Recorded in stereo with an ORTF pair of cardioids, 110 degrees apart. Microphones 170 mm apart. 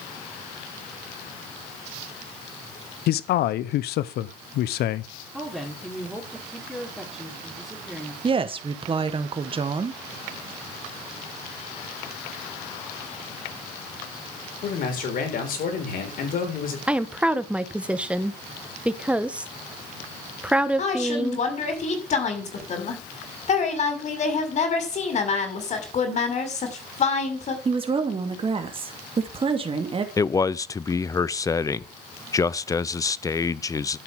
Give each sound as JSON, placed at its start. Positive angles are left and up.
{"t": 3.1, "sound": "a man speaking", "azimuth_deg": 70, "distance_m": 1.0}
{"t": 5.3, "sound": "a woman speaking", "azimuth_deg": -5, "distance_m": 4.0}
{"t": 8.2, "sound": "a woman speaking", "azimuth_deg": -30, "distance_m": 1.9}
{"t": 14.6, "sound": "a man speaking", "azimuth_deg": 55, "distance_m": 6.5}
{"t": 16.9, "sound": "a woman speaking", "azimuth_deg": -10, "distance_m": 1.5}
{"t": 20.8, "sound": "a woman speaking", "azimuth_deg": 40, "distance_m": 6.5}
{"t": 27.6, "sound": "a woman speaking", "azimuth_deg": -35, "distance_m": 2.5}
{"t": 30.2, "sound": "a man speaking", "azimuth_deg": 20, "distance_m": 0.8}